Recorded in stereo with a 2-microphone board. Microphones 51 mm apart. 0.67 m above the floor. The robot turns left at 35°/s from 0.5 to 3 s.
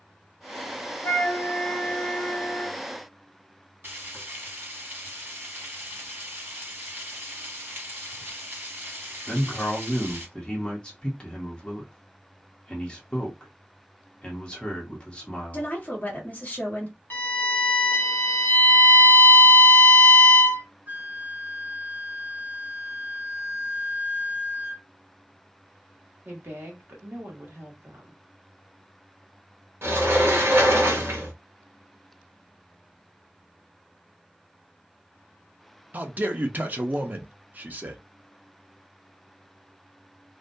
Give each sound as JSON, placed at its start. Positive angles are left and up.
{"t": 1.0, "sound": "a flute", "azimuth_deg": 110, "distance_m": 0.5}
{"t": 3.8, "sound": "frying", "side_deg": -40, "distance_m": 1.7}
{"t": 9.3, "sound": "a man speaking", "side_deg": 20, "distance_m": 1.1}
{"t": 15.5, "sound": "a woman speaking", "side_deg": 30, "distance_m": 1.5}
{"t": 17.1, "sound": "a violin", "side_deg": 45, "distance_m": 1.1}
{"t": 20.9, "sound": "a flute", "side_deg": -30, "distance_m": 0.6}
{"t": 26.2, "sound": "a woman speaking", "side_deg": -50, "distance_m": 1.2}
{"t": 29.8, "sound": "a sliding door", "side_deg": -50, "distance_m": 0.9}
{"t": 35.9, "sound": "a man speaking", "side_deg": -35, "distance_m": 0.6}